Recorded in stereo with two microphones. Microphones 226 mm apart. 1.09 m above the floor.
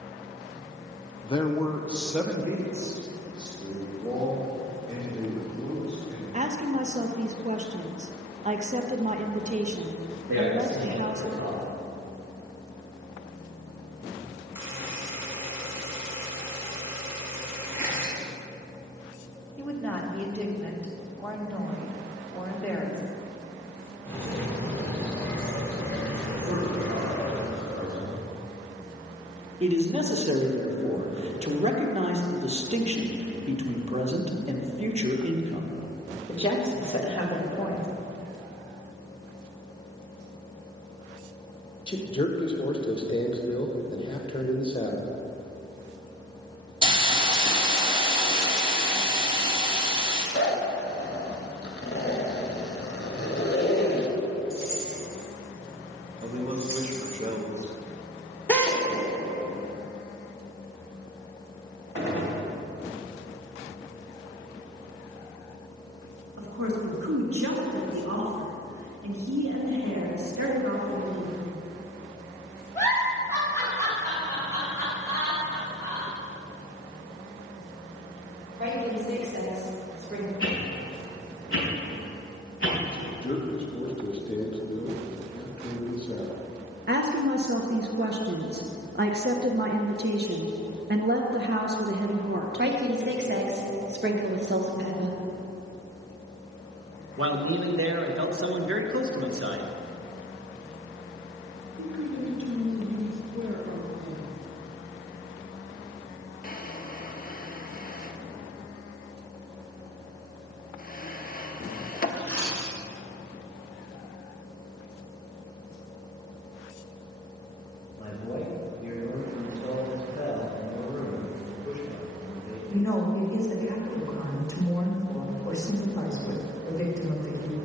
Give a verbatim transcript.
There were seven gates, straight wall, and they were closed. Asking myself these questions, I accepted my invitation and I left the house of God. He would not be indignant or annoyed or embarrassed. It is necessary, therefore, to recognize the distinction between present and future income. Jackson said how important. Chip jerked his horse to a standstill and half turned in the saddle. Asking myself these questions, I accepted my invitation and left the house with a heavy heart. Right eighty-six eggs, sprinkled with salt and pepper. While kneeling there, I felt someone very close to my side. You know, it is the capital crime to mourn for or sympathize with the victim of the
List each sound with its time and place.
1.2 s a man speaking: 25° left (ahead or behind), 0.6 m; by 6.2 s 25° right (ahead or behind), 2.5 m
6.3 s a woman speaking: 35° right (ahead or behind), 0.5 m
10.3 s a man speaking: 75° right (ahead or behind), 1.8 m
14.6 s a buzzer: 10° right (ahead or behind), 1.8 m
19.6 s a woman speaking: 5° left (ahead or behind), 1.3 m
24.1 s a bird: 10° left (ahead or behind), 2.5 m
26.5 s a man speaking: 45° right (ahead or behind), 2.5 m
29.6 s a man speaking: 30° right (ahead or behind), 1.0 m
36.3 s a woman speaking: 25° left (ahead or behind), 1.5 m
41.9 s a man speaking: 20° left (ahead or behind), 0.8 m
46.8 s a hiss: 20° right (ahead or behind), 1.0 m
50.4 s a zipper: 50° left (ahead or behind), 0.9 m
54.5 s keys jangling: 60° right (ahead or behind), 2 m
56.2 s a man speaking: 30° right (ahead or behind), 1.0 m
58.5 s a drill: 10° left (ahead or behind), 1.8 m
62.0 s a gunshot: 60° right (ahead or behind), 1.6 m
66.4 s a woman speaking: 80° right, 1.5 m
72.8 s a giggle: 15° left (ahead or behind), 3 m
78.6 s a woman speaking: 45° right (ahead or behind), 2.5 m
80.4 s a whoosh: 80° right, 3 m
82.9 s a man speaking: 40° left (ahead or behind), 1.5 m
86.9 s a woman speaking: 50° right (ahead or behind), 0.6 m
92.6 s a woman speaking: 50° right (ahead or behind), 1.0 m
97.2 s a man speaking: 70° right (ahead or behind), 0.8 m
101.8 s a woman speaking: 65° right (ahead or behind), 1.5 m
106.4 s a drawer: 40° left (ahead or behind), 0.5 m
112.2 s a dropped coin: 70° right (ahead or behind), 2 m
118.0 s a man speaking: 35° left (ahead or behind), 1.4 m
122.7 s a woman speaking: 15° left (ahead or behind), 2.0 m